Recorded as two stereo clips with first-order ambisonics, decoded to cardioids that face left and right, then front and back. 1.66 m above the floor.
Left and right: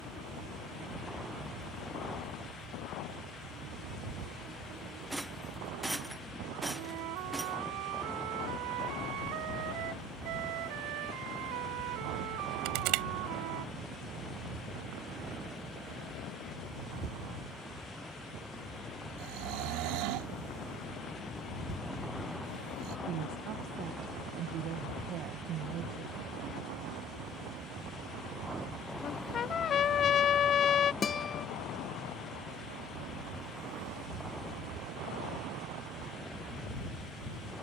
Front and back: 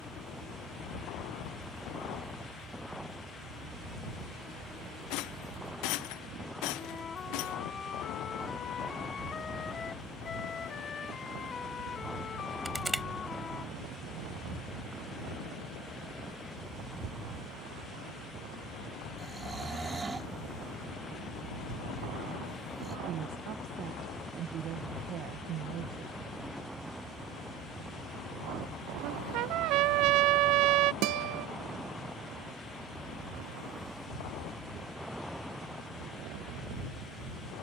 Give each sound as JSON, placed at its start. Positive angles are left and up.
{"t": 5.1, "sound": "a rattle", "azimuth_deg": -5}
{"t": 6.7, "sound": "a flute", "azimuth_deg": -65}
{"t": 12.7, "sound": "crushing", "azimuth_deg": -95}
{"t": 19.2, "sound": "snoring", "azimuth_deg": -100}
{"t": 23.1, "sound": "a woman speaking", "azimuth_deg": -135}
{"t": 29.0, "sound": "a trumpet", "azimuth_deg": 150}
{"t": 31.0, "sound": "a guitar", "azimuth_deg": 155}